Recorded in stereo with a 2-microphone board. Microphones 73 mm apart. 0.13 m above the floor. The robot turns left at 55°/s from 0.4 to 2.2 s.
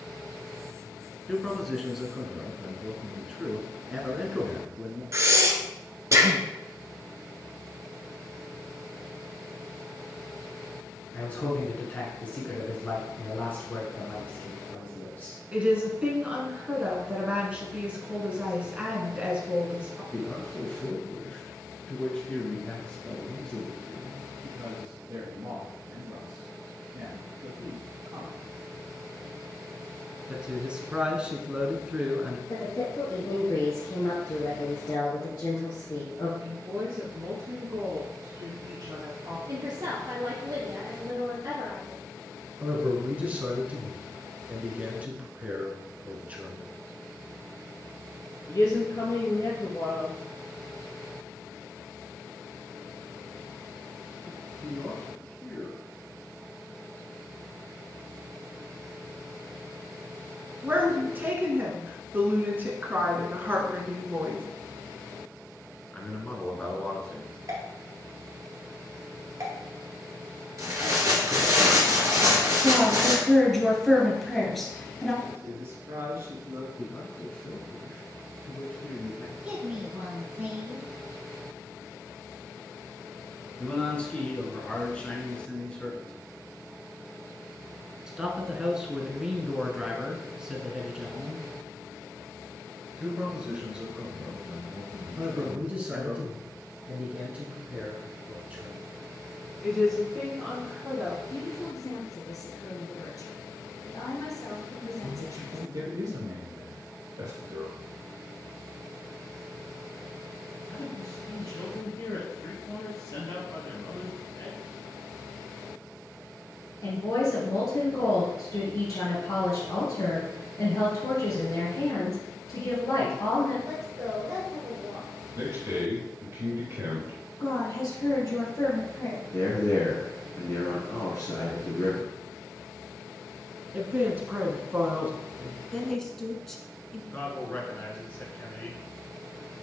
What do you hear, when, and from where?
1.3 s a man speaking: 10° left (ahead or behind), 1.2 m; by 5.0 s 10° right (ahead or behind), 1.2 m
5.1 s breathing: 40° right (ahead or behind), 0.9 m
11.1 s a man speaking: 25° left (ahead or behind), 1.4 m
15.5 s a woman speaking: 20° right (ahead or behind), 1.6 m
20.1 s a man speaking: 20° left (ahead or behind), 1.4 m
24.4 s a man speaking: 50° right (ahead or behind), 2.5 m
30.3 s a man speaking: 15° right (ahead or behind), 1.1 m
32.5 s a woman speaking: 60° left (ahead or behind), 2 m
36.4 s a woman speaking: 55° right (ahead or behind), 2 m
39.5 s a woman speaking: 60° right (ahead or behind), 2.5 m
42.6 s a man speaking: 20° right (ahead or behind), 1.5 m
48.5 s a woman speaking: 55° left (ahead or behind), 3 m
54.3 s a man speaking: 20° left (ahead or behind), 1.4 m
60.6 s a woman speaking: 30° right (ahead or behind), 1.3 m
65.9 s a man speaking: 15° left (ahead or behind), 1.1 m
67.5 s a pop: 55° right (ahead or behind), 1.9 m
70.6 s tearing paper: 45° right (ahead or behind), 1.9 m
72.6 s a woman speaking: 5° left (ahead or behind), 2 m
75.2 s a man speaking: 35° right (ahead or behind), 2 m
76.8 s a man speaking: 20° left (ahead or behind), 1.1 m
79.4 s a woman speaking: 15° right (ahead or behind), 3.5 m
83.6 s a man speaking: 15° left (ahead or behind), 1.6 m
88.1 s a man speaking: 10° right (ahead or behind), 1.3 m
93.0 s a man speaking: 10° right (ahead or behind), 2.0 m
95.2 s a man speaking: 20° right (ahead or behind), 1.1 m
99.6 s a woman speaking: centre (ahead or behind), 3.5 m
101.3 s a woman speaking: 55° left (ahead or behind), 1.8 m
105.0 s a man speaking: 55° right (ahead or behind), 2.5 m
110.7 s a man speaking: 55° left (ahead or behind), 2.5 m
116.8 s a woman speaking: 55° left (ahead or behind), 2.5 m
123.7 s a woman speaking: 55° right (ahead or behind), 2.5 m
125.3 s a man speaking: 40° right (ahead or behind), 3.5 m
127.4 s a woman speaking: 50° left (ahead or behind), 2.5 m
129.3 s a man speaking: 50° left (ahead or behind), 1.9 m
133.7 s a man speaking: 25° right (ahead or behind), 1.1 m
135.7 s a woman speaking: 5° left (ahead or behind), 1.1 m
137.1 s a man speaking: 30° left (ahead or behind), 1.8 m